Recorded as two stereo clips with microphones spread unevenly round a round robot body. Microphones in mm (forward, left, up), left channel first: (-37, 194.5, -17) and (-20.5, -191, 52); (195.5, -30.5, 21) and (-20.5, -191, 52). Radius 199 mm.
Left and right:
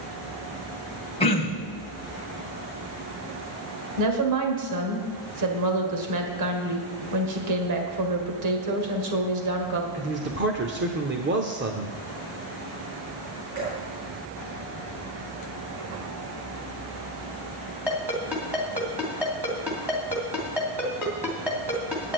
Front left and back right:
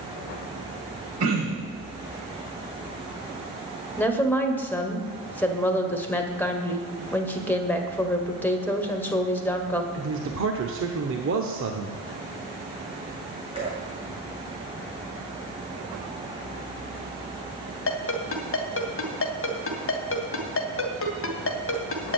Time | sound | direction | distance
1.2 | throat clearing | 165° left | 1.3 m
4.0 | a woman speaking | 40° right | 2.0 m
9.9 | a man speaking | 150° right | 1.0 m
13.6 | dripping | 75° right | 7 m
17.9 | a ringtone | straight ahead | 2.5 m